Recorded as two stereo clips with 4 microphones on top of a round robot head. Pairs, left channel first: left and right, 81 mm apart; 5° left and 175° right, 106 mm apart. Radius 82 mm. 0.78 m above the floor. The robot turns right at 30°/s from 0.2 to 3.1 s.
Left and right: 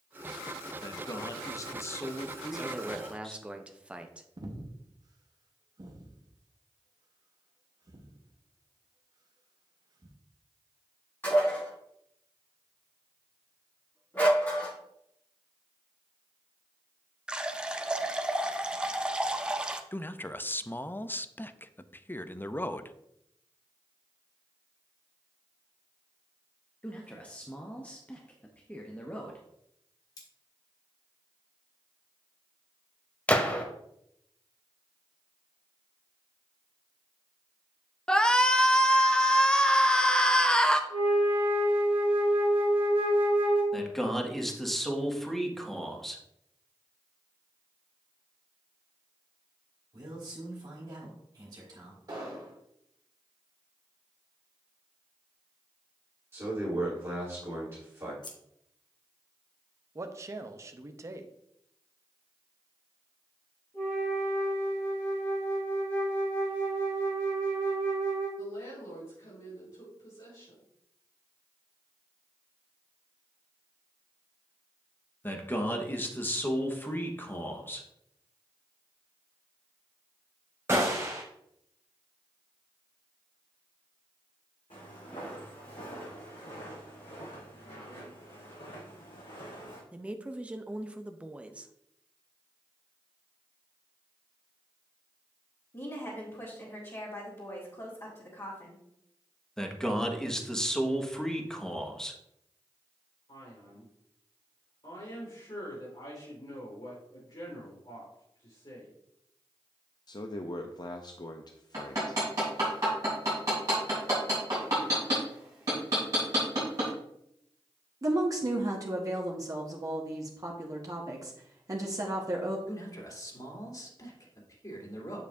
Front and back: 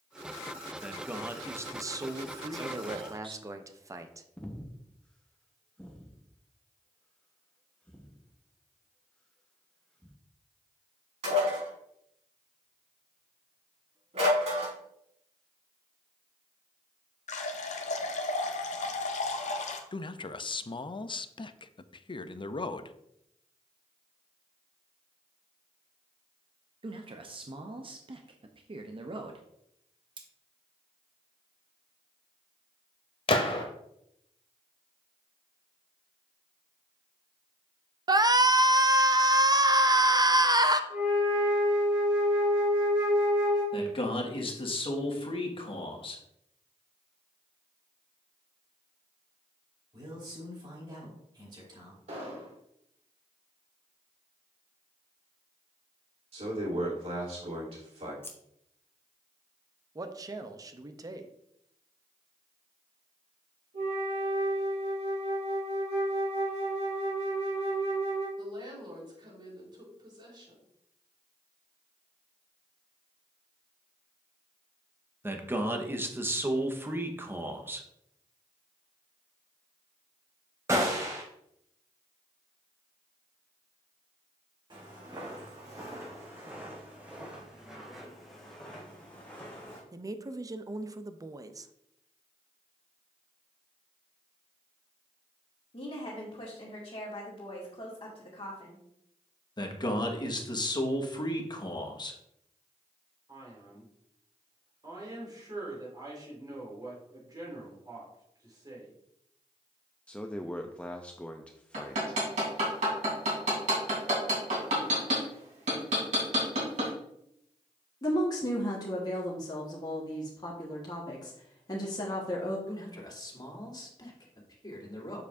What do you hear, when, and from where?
0.8 s a man speaking: 100° left, 0.8 m; by 3.4 s 170° left, 0.8 m
2.5 s a man speaking: 170° right, 0.7 m; by 4.3 s 155° right, 0.7 m
4.4 s breathing: 75° right, 1.0 m
11.2 s dishes clattering: 165° left, 4.5 m
17.3 s a running tap: 10° right, 0.7 m
19.9 s a man speaking: 30° left, 0.6 m
26.8 s a man speaking: 160° left, 0.7 m
30.2 s cutlery clinking: 140° left, 1.1 m
33.3 s a gunshot: 25° left, 0.7 m
38.1 s a shout: 165° left, 0.6 m
40.9 s a flute: 110° right, 2 m
43.7 s a man speaking: 5° left, 1.5 m
49.9 s a man speaking: 130° right, 3 m
52.1 s an explosion: 145° right, 2.0 m
56.3 s a man speaking: 150° right, 3 m
58.2 s scissors: 70° left, 1.3 m
60.0 s a man speaking: 130° right, 0.6 m
63.7 s a flute: 160° left, 3.5 m
68.4 s a woman speaking: 140° left, 4 m
75.2 s a man speaking: 130° left, 1.1 m
80.7 s a gunshot: 130° right, 0.6 m
84.7 s footsteps: 135° left, 3 m; by 89.8 s 70° left, 2.5 m
89.9 s a woman speaking: 155° right, 0.6 m
95.7 s a woman speaking: 45° left, 2.0 m
99.6 s a man speaking: 10° left, 1.3 m
103.3 s a man speaking: 130° left, 4 m
110.1 s a man speaking: 80° left, 0.6 m
111.7 s hammering: 155° right, 3 m
118.0 s a woman speaking: 50° right, 1.2 m
122.7 s a man speaking: 55° left, 2.5 m